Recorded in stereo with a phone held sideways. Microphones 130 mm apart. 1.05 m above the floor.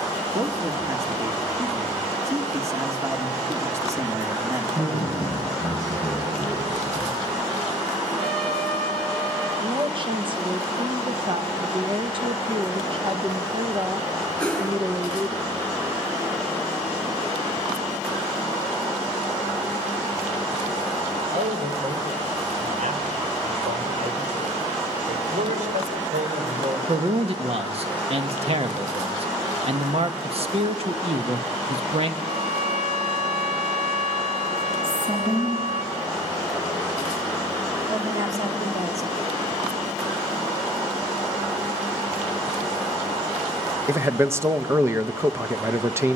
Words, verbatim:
Both will pass the gate quickly, so you'll be satisfied and pretty much the same way as men. Lord Chancellor claimed the fact that the heir to a peerage had been killed off, mutilated, for ruined it was, and terrible it was, and the mark of spiritual evil was bring. Seven. Open up seven windows. If it had been stolen earlier, the coat pocket might have retained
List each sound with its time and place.
0.3 s a man speaking: 25° right (ahead or behind), 1.8 m
4.8 s a man speaking: 70° right (ahead or behind), 7.5 m
8.2 s a trumpet: 45° right (ahead or behind), 5.5 m
9.6 s a woman speaking: 40° right (ahead or behind), 1.3 m
14.4 s a whoosh: 5° left (ahead or behind), 8 m
21.3 s a man speaking: 75° right (ahead or behind), 4 m
26.9 s a man speaking: 50° right (ahead or behind), 1.2 m
32.2 s a violin: 45° right (ahead or behind), 3 m
34.8 s a woman speaking: 40° right (ahead or behind), 6 m
37.9 s a woman speaking: 25° right (ahead or behind), 3 m
43.9 s a man speaking: 20° right (ahead or behind), 0.7 m